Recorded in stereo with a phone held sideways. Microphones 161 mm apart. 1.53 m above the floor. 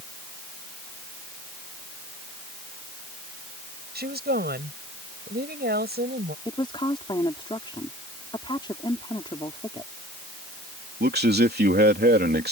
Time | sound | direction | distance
4.0 | a woman speaking | 80° right | ?
6.5 | a woman speaking | 30° left (ahead or behind) | ?
11.0 | a man speaking | 85° right | ?